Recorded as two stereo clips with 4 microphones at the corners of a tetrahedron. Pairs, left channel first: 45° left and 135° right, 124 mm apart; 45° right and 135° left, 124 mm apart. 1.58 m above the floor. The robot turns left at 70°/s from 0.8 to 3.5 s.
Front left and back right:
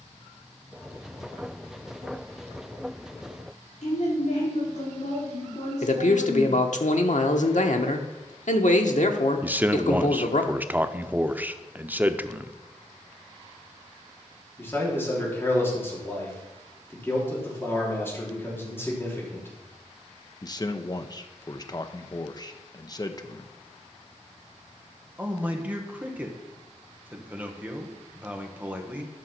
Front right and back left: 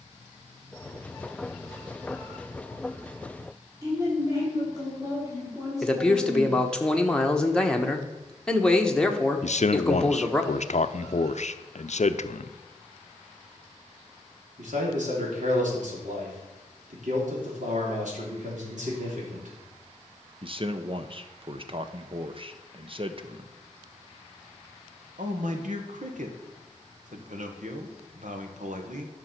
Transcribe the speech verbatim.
It appears to be about twenty miles in diameter, and weighs, therefore, He sent if it once composed of for his talking horse, and said to him, We cited this under carelessness of life. The guilt of the flour master becomes insignificant. He sent it once for his talking horse, and said to him, Oh, my dear Cricket, said Pinocchio, bowing politely.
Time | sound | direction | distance
3.8 | a woman speaking | 70° left | 5.5 m
5.8 | a man speaking | 40° left | 1.1 m
9.4 | a man speaking | 60° right | 0.6 m
14.6 | a man speaking | 120° left | 3.5 m
20.4 | a man speaking | 95° left | 0.7 m
25.2 | a man speaking | 145° left | 1.4 m